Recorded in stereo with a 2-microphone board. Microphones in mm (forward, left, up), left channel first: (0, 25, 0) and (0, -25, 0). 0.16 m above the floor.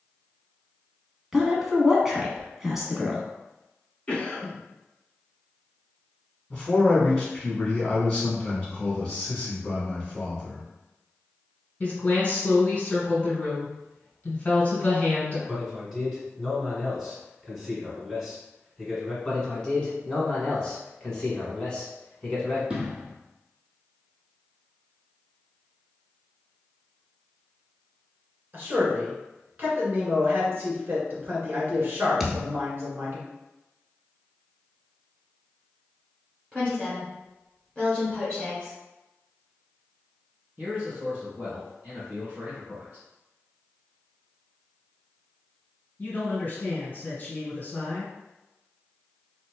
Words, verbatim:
"Sign up for what tripe?" asked the girl. Before I reached puberty, I was sometimes called a sissy by my father. His glance slowly circled the room, and fell to the hand. But if I did, no man else can see her unless he get re- But if I did, no man else can see her unless he get re- Assuredly, Captain Nemo hadn't seen fit to plant the idea of sharks in the minds of my com- twenty-seven. Belgian poached eggs. Here is a source of wealth and a field for enterprise. "You don't understand," said she with a sigh.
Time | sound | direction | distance
1.3 | a woman speaking | 5° right (ahead or behind) | 1.0 m
4.1 | a cough | 25° left (ahead or behind) | 1.0 m
6.5 | a man speaking | 10° left (ahead or behind) | 1.5 m
11.8 | a woman speaking | 30° left (ahead or behind) | 1.8 m
15.5 | a man speaking | 5° right (ahead or behind) | 1.9 m
19.2 | a man speaking | 20° left (ahead or behind) | 1.4 m
22.7 | an explosion | 20° right (ahead or behind) | 1.4 m
28.5 | a man speaking | 35° right (ahead or behind) | 1.5 m
32.2 | a thud | 5° right (ahead or behind) | 1.0 m
36.5 | a woman speaking | 5° right (ahead or behind) | 1.9 m
40.6 | a man speaking | 35° right (ahead or behind) | 2.0 m
46.0 | a man speaking | 35° left (ahead or behind) | 1.7 m